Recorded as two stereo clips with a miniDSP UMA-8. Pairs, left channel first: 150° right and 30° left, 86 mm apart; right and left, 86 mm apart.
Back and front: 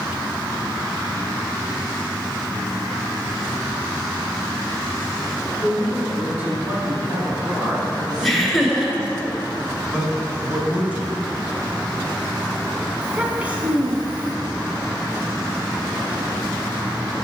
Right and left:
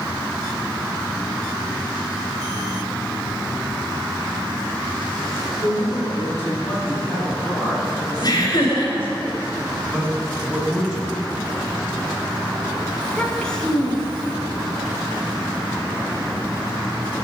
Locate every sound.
5.6 s a woman speaking: 60° right, 2.5 m; by 9.2 s 25° left, 4.5 m
8.2 s laughter: 60° right, 1.9 m
9.9 s a man speaking: 25° left, 1.6 m
13.0 s a child speaking: 20° right, 0.9 m